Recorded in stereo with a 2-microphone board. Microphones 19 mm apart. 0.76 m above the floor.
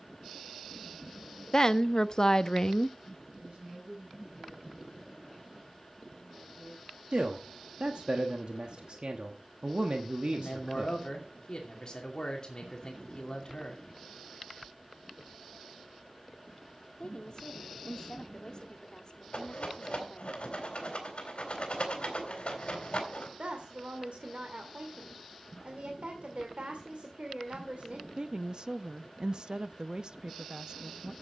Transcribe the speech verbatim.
Then replied Ring, Still, that's better than a domestic scandal. A woman who leaves her And cook. moreover, he had never said a word to make her think that he loved her. Cleaning was hidden instead of the waste paper basket in the house's attic. Thus, the Romans could not outflank him, and the effect of their vastly superior numbers and influence. Cleaning the silver instead of the waste paper basket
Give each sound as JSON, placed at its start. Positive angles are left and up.
{"t": 1.5, "sound": "a woman speaking", "side_deg": 35, "distance_m": 0.6}
{"t": 3.4, "sound": "a woman speaking", "side_deg": -75, "distance_m": 7.0}
{"t": 7.1, "sound": "a man speaking", "side_deg": -60, "distance_m": 1.0}
{"t": 10.3, "sound": "a man speaking", "side_deg": 45, "distance_m": 2.5}
{"t": 17.0, "sound": "a woman speaking", "side_deg": 45, "distance_m": 1.9}
{"t": 19.3, "sound": "a rattle", "side_deg": 60, "distance_m": 3.5}
{"t": 23.4, "sound": "a woman speaking", "side_deg": -75, "distance_m": 1.9}
{"t": 28.2, "sound": "a woman speaking", "side_deg": -35, "distance_m": 0.5}